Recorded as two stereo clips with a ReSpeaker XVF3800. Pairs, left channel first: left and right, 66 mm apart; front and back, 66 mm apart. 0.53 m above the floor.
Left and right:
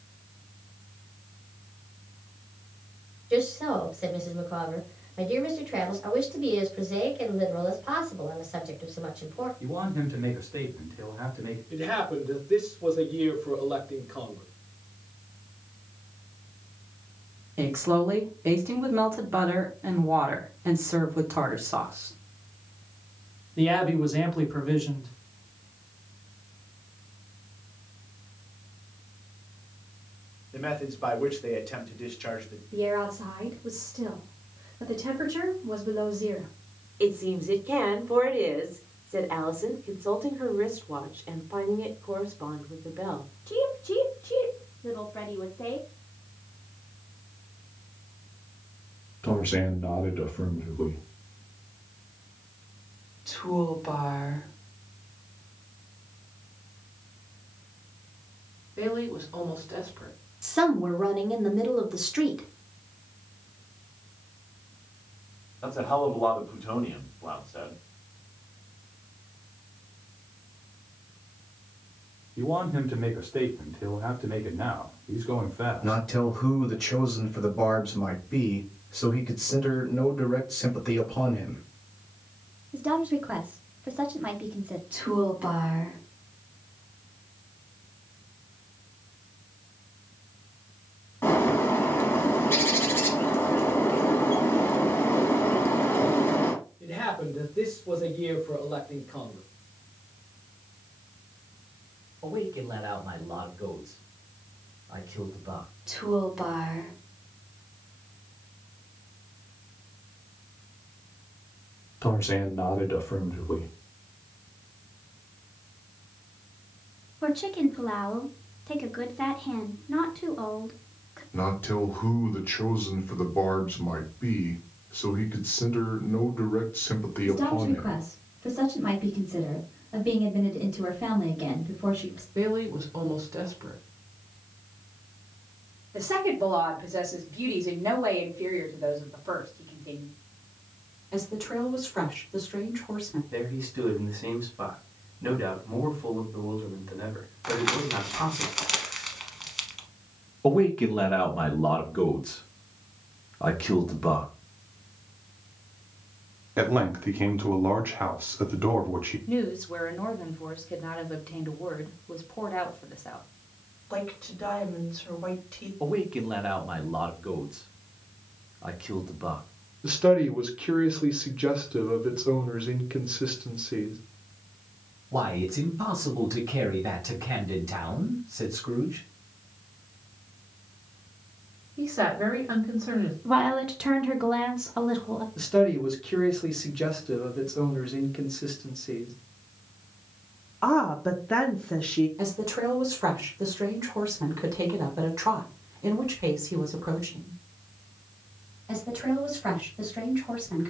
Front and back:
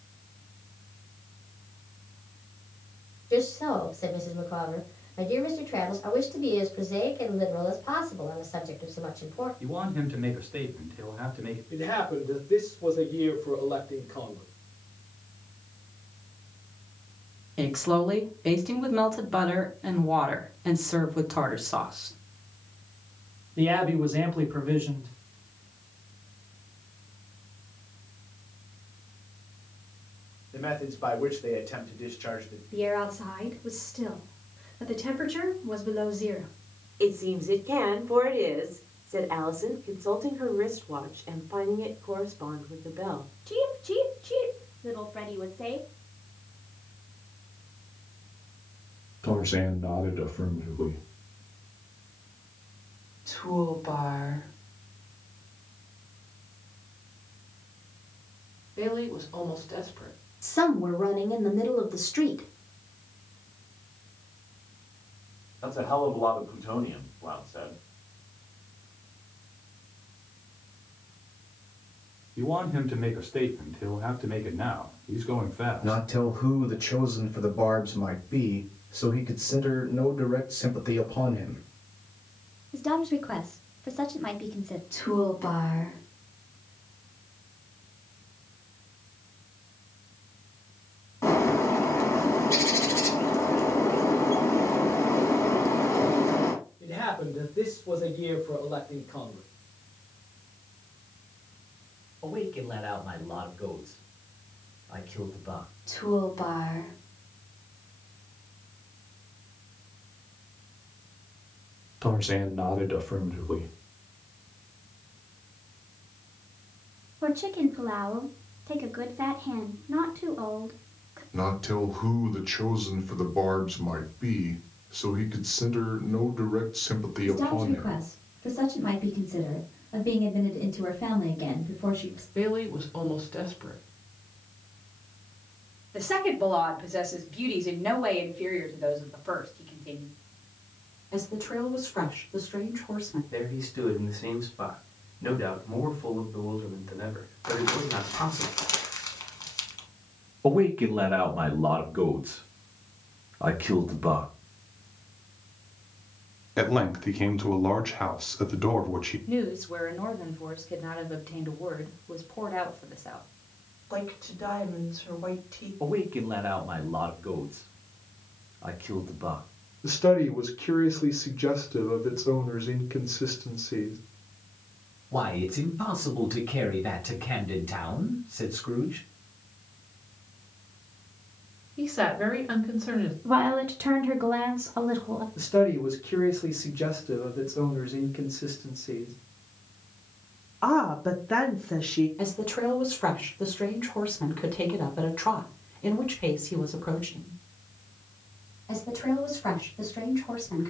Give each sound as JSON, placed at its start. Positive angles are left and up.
{"t": 3.3, "sound": "a woman speaking", "azimuth_deg": -15, "distance_m": 3.0}
{"t": 9.6, "sound": "a man speaking", "azimuth_deg": -120, "distance_m": 2.0}
{"t": 11.7, "sound": "a man speaking", "azimuth_deg": -10, "distance_m": 2.0}
{"t": 17.6, "sound": "a woman speaking", "azimuth_deg": -100, "distance_m": 1.0}
{"t": 23.6, "sound": "a man speaking", "azimuth_deg": 180, "distance_m": 1.2}
{"t": 30.5, "sound": "a man speaking", "azimuth_deg": 10, "distance_m": 1.5}
{"t": 32.7, "sound": "a woman speaking", "azimuth_deg": -90, "distance_m": 1.8}
{"t": 37.0, "sound": "a woman speaking", "azimuth_deg": -145, "distance_m": 1.2}
{"t": 43.5, "sound": "a woman speaking", "azimuth_deg": 70, "distance_m": 0.9}
{"t": 49.2, "sound": "a man speaking", "azimuth_deg": 30, "distance_m": 2.5}
{"t": 53.2, "sound": "a woman speaking", "azimuth_deg": -5, "distance_m": 3.0}
{"t": 58.8, "sound": "a woman speaking", "azimuth_deg": -35, "distance_m": 3.0}
{"t": 60.4, "sound": "a woman speaking", "azimuth_deg": -10, "distance_m": 1.1}
{"t": 65.6, "sound": "a man speaking", "azimuth_deg": 15, "distance_m": 3.0}
{"t": 72.4, "sound": "a man speaking", "azimuth_deg": -120, "distance_m": 1.6}
{"t": 75.8, "sound": "a man speaking", "azimuth_deg": 5, "distance_m": 1.9}
{"t": 82.7, "sound": "a woman speaking", "azimuth_deg": -70, "distance_m": 0.8}
{"t": 84.9, "sound": "a woman speaking", "azimuth_deg": -35, "distance_m": 1.8}
{"t": 91.2, "sound": "a bird", "azimuth_deg": 35, "distance_m": 0.8}
{"t": 96.8, "sound": "a man speaking", "azimuth_deg": 10, "distance_m": 1.5}
{"t": 102.2, "sound": "a man speaking", "azimuth_deg": -75, "distance_m": 2.0}
{"t": 105.9, "sound": "a woman speaking", "azimuth_deg": -10, "distance_m": 2.5}
{"t": 112.0, "sound": "a man speaking", "azimuth_deg": 85, "distance_m": 1.0}
{"t": 117.2, "sound": "a woman speaking", "azimuth_deg": 170, "distance_m": 0.8}
{"t": 121.3, "sound": "a man speaking", "azimuth_deg": 85, "distance_m": 1.2}
{"t": 127.2, "sound": "a woman speaking", "azimuth_deg": -25, "distance_m": 2.5}
{"t": 132.3, "sound": "a woman speaking", "azimuth_deg": -65, "distance_m": 1.4}
{"t": 135.9, "sound": "a woman speaking", "azimuth_deg": -90, "distance_m": 2.0}
{"t": 141.1, "sound": "a woman speaking", "azimuth_deg": 5, "distance_m": 2.5}
{"t": 143.3, "sound": "a man speaking", "azimuth_deg": -35, "distance_m": 3.0}
{"t": 147.4, "sound": "crumpling", "azimuth_deg": 0, "distance_m": 0.8}
{"t": 150.4, "sound": "a man speaking", "azimuth_deg": 145, "distance_m": 0.8}
{"t": 156.6, "sound": "a man speaking", "azimuth_deg": -80, "distance_m": 0.7}
{"t": 159.3, "sound": "a woman speaking", "azimuth_deg": 35, "distance_m": 1.0}
{"t": 163.9, "sound": "a woman speaking", "azimuth_deg": 15, "distance_m": 2.5}
{"t": 165.8, "sound": "a man speaking", "azimuth_deg": -160, "distance_m": 0.8}
{"t": 169.8, "sound": "a man speaking", "azimuth_deg": -20, "distance_m": 1.0}
{"t": 175.1, "sound": "a man speaking", "azimuth_deg": -60, "distance_m": 2.5}
{"t": 181.8, "sound": "a woman speaking", "azimuth_deg": -100, "distance_m": 1.8}
{"t": 183.2, "sound": "a woman speaking", "azimuth_deg": -160, "distance_m": 0.8}
{"t": 185.4, "sound": "a man speaking", "azimuth_deg": 10, "distance_m": 1.1}
{"t": 190.6, "sound": "a woman speaking", "azimuth_deg": 45, "distance_m": 0.6}
{"t": 192.2, "sound": "a woman speaking", "azimuth_deg": -65, "distance_m": 1.8}
{"t": 198.7, "sound": "a woman speaking", "azimuth_deg": -25, "distance_m": 3.5}